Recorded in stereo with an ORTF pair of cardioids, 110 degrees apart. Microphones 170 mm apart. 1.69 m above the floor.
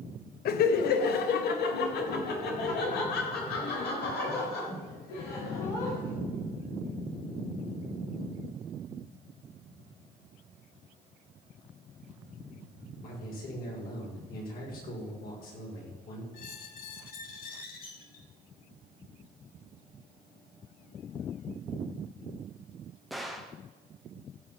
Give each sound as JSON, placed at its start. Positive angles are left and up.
{"t": 0.5, "sound": "laughter", "azimuth_deg": 70, "distance_m": 1.0}
{"t": 13.0, "sound": "a man speaking", "azimuth_deg": 65, "distance_m": 6.0}
{"t": 16.3, "sound": "a squeak", "azimuth_deg": 60, "distance_m": 2.0}
{"t": 23.1, "sound": "a gunshot", "azimuth_deg": 0, "distance_m": 1.2}